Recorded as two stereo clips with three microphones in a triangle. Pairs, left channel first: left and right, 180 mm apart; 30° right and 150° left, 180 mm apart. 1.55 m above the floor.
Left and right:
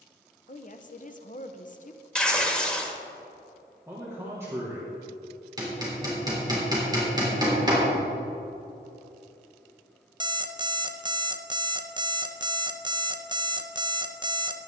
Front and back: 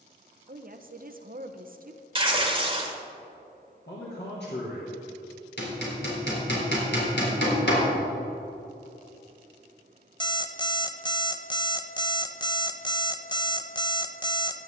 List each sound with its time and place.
0.5 s a woman speaking: 125° left, 0.8 m
2.1 s tearing paper: 170° left, 1.4 m
3.9 s a man speaking: 15° right, 2 m
5.6 s hammering: 20° right, 3.5 m
10.2 s an alarm clock: 60° right, 0.7 m